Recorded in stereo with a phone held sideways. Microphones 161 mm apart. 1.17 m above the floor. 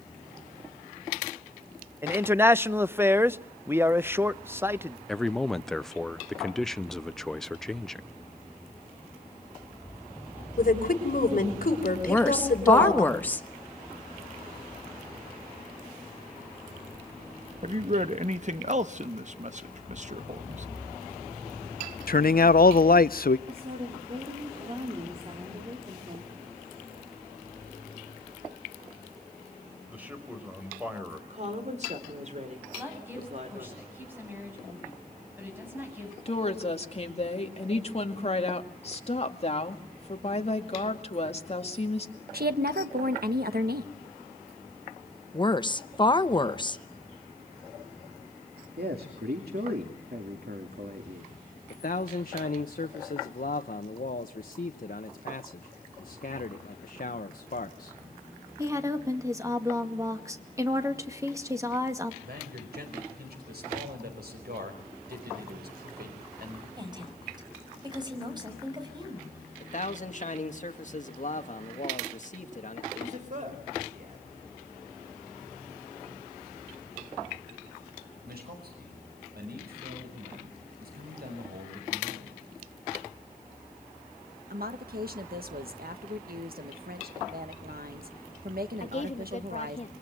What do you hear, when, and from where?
2.0 s a man speaking: 15° right (ahead or behind), 0.6 m
5.1 s a man speaking: centre (ahead or behind), 0.6 m
10.6 s a woman speaking: 55° left (ahead or behind), 6 m
12.1 s a woman speaking: 10° left (ahead or behind), 1.4 m
17.6 s a man speaking: 50° right (ahead or behind), 1.1 m
22.1 s a man speaking: 65° left (ahead or behind), 0.6 m
23.5 s a woman speaking: 35° right (ahead or behind), 3 m
29.9 s a man speaking: 10° right (ahead or behind), 5 m
31.3 s a woman speaking: 45° right (ahead or behind), 4 m
32.8 s a woman speaking: 15° right (ahead or behind), 9.5 m
36.2 s a woman speaking: 40° left (ahead or behind), 2.5 m
42.3 s a woman speaking: 75° right (ahead or behind), 1.3 m
45.3 s a woman speaking: 30° left (ahead or behind), 1.0 m
48.8 s a man speaking: 75° right (ahead or behind), 2.5 m
51.7 s a man speaking: 65° left (ahead or behind), 1.1 m
58.6 s a woman speaking: 20° right (ahead or behind), 2 m
62.2 s a man speaking: 75° right (ahead or behind), 4.5 m
66.8 s a woman speaking: 25° right (ahead or behind), 5.5 m
69.6 s a man speaking: 50° left (ahead or behind), 2 m
73.0 s a man speaking: 50° right (ahead or behind), 5 m
78.2 s a man speaking: 75° right (ahead or behind), 6 m
84.5 s a woman speaking: 70° right (ahead or behind), 1.6 m
88.8 s a woman speaking: 45° left (ahead or behind), 1.9 m